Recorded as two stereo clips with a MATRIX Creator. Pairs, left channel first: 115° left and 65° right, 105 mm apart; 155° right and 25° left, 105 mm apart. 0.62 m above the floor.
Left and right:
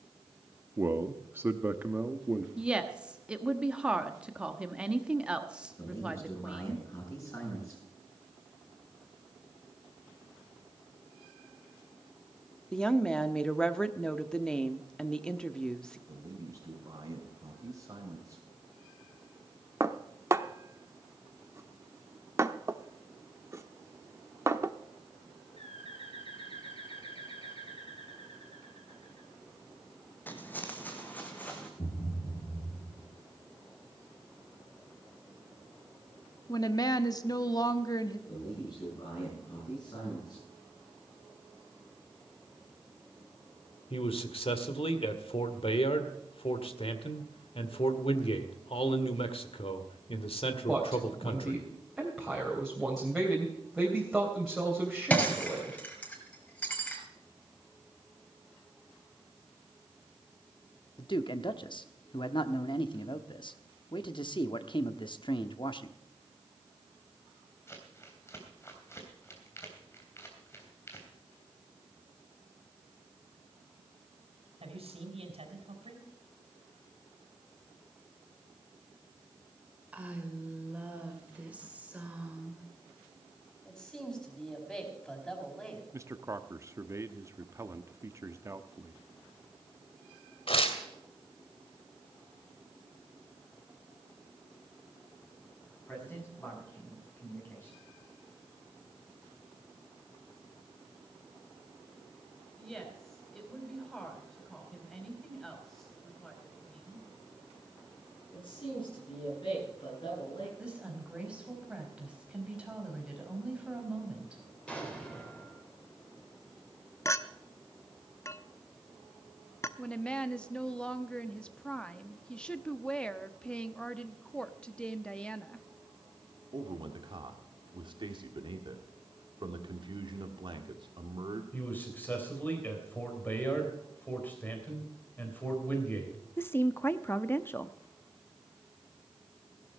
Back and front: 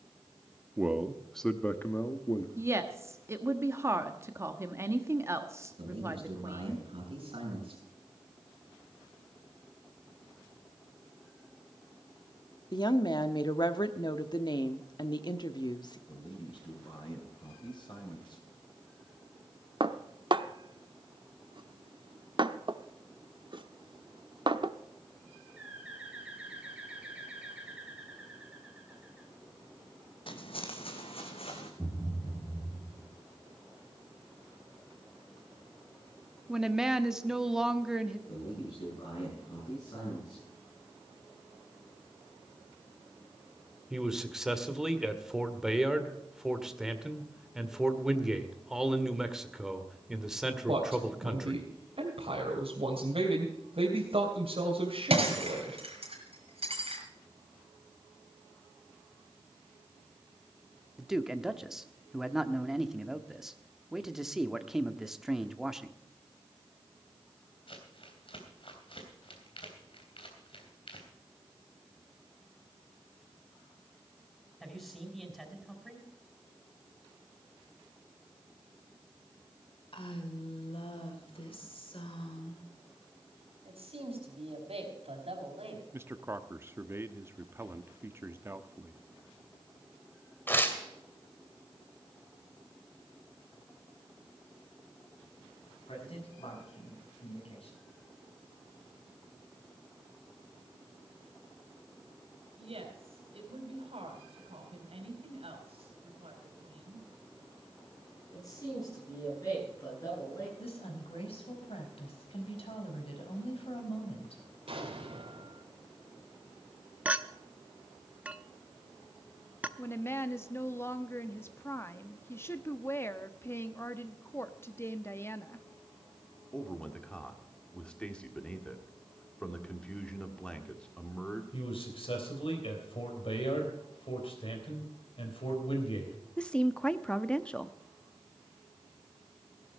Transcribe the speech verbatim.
Well, said Bechamel, when... Yes, it would be hard to call him anything else, so replied the Queen. The young man made a reverent note of the name and the interviews. When a man is no longer in his... The ladies goodbye and complete silence. He was successively at Fort Bayard, Fort Stanton, and Fort Wingate, all in New Mexico, in the center but of troubled country. The empire was once invaded. They bethought themselves of sharing the land. The Duke and Duchess, who had not known anything about this, waited to see what came of this strange washing. Have you seen the intended, Humphrey? I love this song. It seems to be a bait for a double bait. Mister Crocker surveyed his repellent features doubtfully. President Martin communication. Yes, it would be hard to call him anything else, replied the Queen. It seems to be a bait for a double bait. This ungraceful practice can be tolerated only for a moment. When a man is no longer in his prime, he should beware of paying ardent court to Dame Diana. Over went the cot, with Stacy beneath it. From the confusion of blankets emerged... He was successively at Fort Bayard, Fort Stanton, and Fort Wingate. This seemed quite providential.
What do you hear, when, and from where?
0.8 s a man speaking: 35° right, 0.9 m; by 2.5 s 140° right, 1.1 m
2.6 s a woman speaking: straight ahead, 1.3 m
5.8 s a man speaking: 50° left, 6.5 m
12.7 s a woman speaking: 170° right, 0.9 m
16.1 s a man speaking: 120° right, 4 m
19.8 s dishes clattering: 10° right, 0.8 m
25.6 s a bird: 100° left, 2.5 m
30.3 s footsteps: 175° right, 1.4 m
31.8 s a thud: 110° left, 5.5 m
36.5 s a woman speaking: 105° left, 0.9 m
38.3 s a man speaking: 155° left, 8 m
43.9 s a man speaking: 105° left, 1.7 m
50.7 s a man speaking: 25° left, 3 m
55.1 s breaking glass: 40° left, 6 m
61.0 s a man speaking: 105° left, 1.0 m
67.7 s crumpling: 175° left, 3 m
74.6 s a man speaking: 70° right, 4.5 m
79.9 s a woman speaking: 140° right, 2.5 m
83.7 s a man speaking: 30° left, 4.5 m
85.9 s a man speaking: 25° right, 0.9 m
90.5 s tearing paper: 135° left, 1.9 m
95.9 s a man speaking: straight behind, 6.5 m
102.6 s a woman speaking: 25° left, 4.5 m
108.3 s a man speaking: 150° left, 9.5 m
110.6 s a woman speaking: 145° right, 4.5 m
114.7 s an explosion: 35° left, 3 m
117.0 s a clink: 85° left, 0.7 m
119.8 s a woman speaking: straight behind, 0.8 m
126.5 s a man speaking: 80° right, 1.9 m
131.5 s a man speaking: 175° right, 3.5 m
136.4 s a woman speaking: 135° left, 0.6 m